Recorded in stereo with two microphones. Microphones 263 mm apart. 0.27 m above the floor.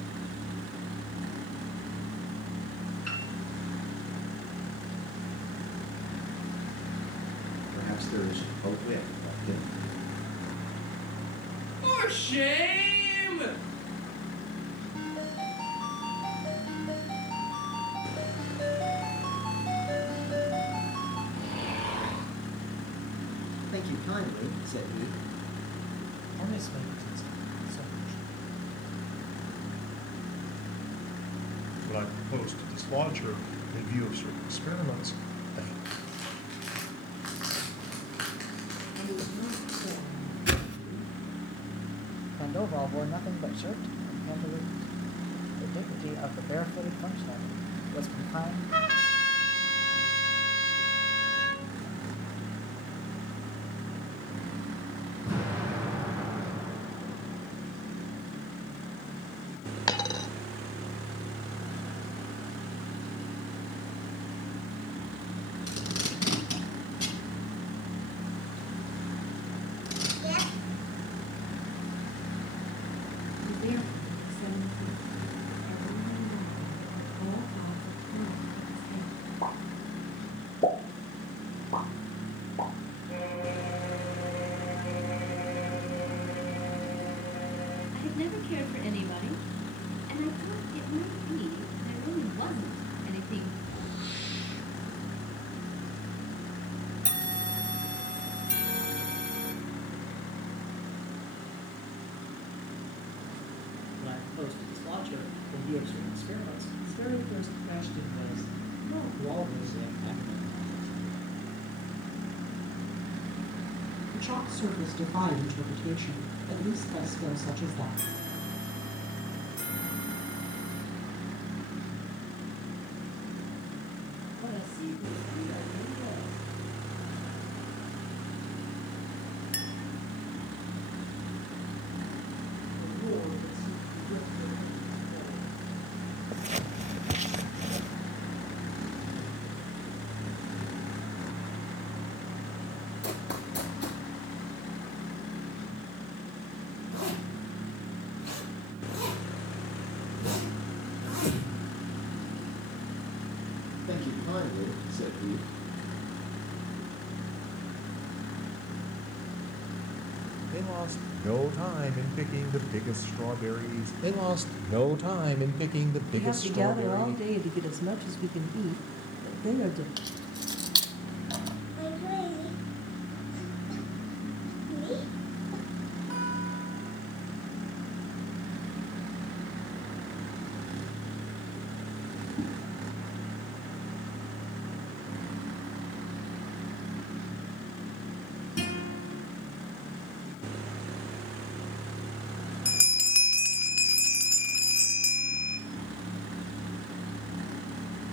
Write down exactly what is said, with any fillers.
Perhaps there is a whip left in. For shame! Thank you kindly, said he. Honestly, so much. Would I propose to dislodge her in view of certain experiments? And overall wore nothing but shirt and handled the dignity of the barefooted functionary was confined. Experiments. His very first question was, what was it? The chalk surface defied interpretation, at least by skill such as that. What a secret that really was. The war that seemed to drift their said he. They lost no time in picking the biggest strawberries. They lost no time in picking the biggest strawberries. We have to gather all day to get as much as we can eat, but they are different.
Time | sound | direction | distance
3.1 | a piano | 75° left (ahead or behind) | 3 m
7.8 | a man speaking | 70° left (ahead or behind) | 7 m
11.8 | a shout | 40° left (ahead or behind) | 7 m
14.9 | a ringtone | 20° left (ahead or behind) | 8.5 m
21.3 | snoring | 40° left (ahead or behind) | 9.5 m
23.7 | a man speaking | 45° left (ahead or behind) | 3 m
26.4 | a man speaking | 30° left (ahead or behind) | 2.5 m
31.9 | a man speaking | 35° left (ahead or behind) | 1.7 m
35.9 | tearing paper | centre (ahead or behind) | 6 m
38.9 | a woman speaking | 45° left (ahead or behind) | 4.5 m
40.5 | a whoosh | 45° right (ahead or behind) | 2.5 m
42.4 | a man speaking | 20° left (ahead or behind) | 1.3 m
48.7 | a trumpet | 50° right (ahead or behind) | 1.3 m
55.3 | an explosion | 10° right (ahead or behind) | 7.5 m
59.9 | a dropped coin | 15° left (ahead or behind) | 0.6 m
65.7 | tape being pulled | 60° left (ahead or behind) | 2.5 m
70.2 | a child speaking | 40° right (ahead or behind) | 1.3 m
73.4 | a woman speaking | 75° left (ahead or behind) | 5 m
79.4 | a pop | 30° left (ahead or behind) | 4 m
83.1 | a violin | 25° left (ahead or behind) | 9 m
87.9 | a woman speaking | 30° left (ahead or behind) | 2.5 m
93.6 | a whoosh | 45° left (ahead or behind) | 1.6 m
97.0 | a bell | 30° right (ahead or behind) | 1.7 m
104.0 | a man speaking | 25° right (ahead or behind) | 3 m
106.8 | a woman speaking | 65° left (ahead or behind) | 4.5 m
109.2 | a man speaking | 20° right (ahead or behind) | 4.5 m
114.1 | a woman speaking | 15° right (ahead or behind) | 5 m
118.0 | a bell | 45° left (ahead or behind) | 10 m
124.4 | a woman speaking | 25° left (ahead or behind) | 5 m
129.5 | a clink | 55° left (ahead or behind) | 1.3 m
132.8 | a woman speaking | 60° left (ahead or behind) | 6.5 m
136.3 | scissors | 25° right (ahead or behind) | 0.5 m
143.0 | running footsteps | 40° left (ahead or behind) | 2.5 m
146.9 | a zipper | 80° left | 5.5 m
153.9 | a man speaking | 55° left (ahead or behind) | 7.5 m
160.5 | a man speaking | 10° right (ahead or behind) | 1.0 m
164.0 | a man speaking | 20° right (ahead or behind) | 0.9 m
166.2 | a woman speaking | 30° right (ahead or behind) | 1.7 m
170.0 | keys jangling | 15° right (ahead or behind) | 1.2 m
171.8 | laughter | 20° left (ahead or behind) | 8.5 m
176.1 | a guitar | 85° left | 4.5 m
182.4 | a whoosh | 5° left (ahead or behind) | 5.5 m
188.6 | a guitar | 70° left (ahead or behind) | 6 m
192.7 | a bell | 70° left (ahead or behind) | 1.1 m